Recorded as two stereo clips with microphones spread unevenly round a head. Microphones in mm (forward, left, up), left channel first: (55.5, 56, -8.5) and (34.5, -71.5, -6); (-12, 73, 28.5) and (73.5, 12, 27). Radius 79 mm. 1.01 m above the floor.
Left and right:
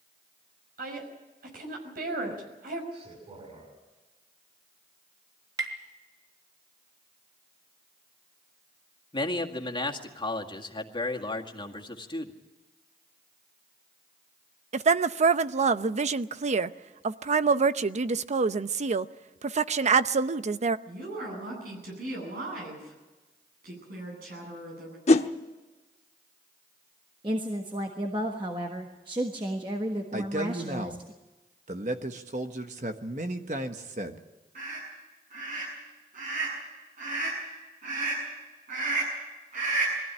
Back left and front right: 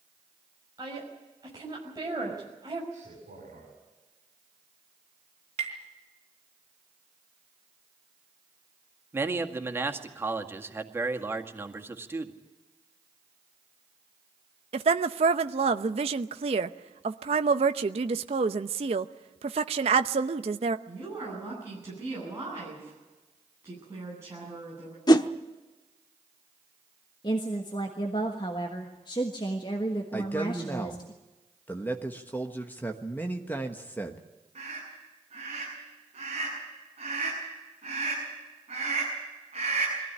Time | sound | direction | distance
0.8 | a woman speaking | 100° right | 6 m
2.9 | a man speaking | 60° right | 8 m
5.6 | tapping | 40° right | 3.5 m
9.1 | a man speaking | 30° left | 2 m
14.7 | a woman speaking | 70° right | 0.8 m
20.9 | a woman speaking | 110° right | 9.5 m
25.1 | a whoosh | 105° left | 0.8 m
27.2 | a woman speaking | 160° right | 1.4 m
30.1 | a man speaking | 140° right | 1.3 m
34.5 | a scream | 85° right | 8.5 m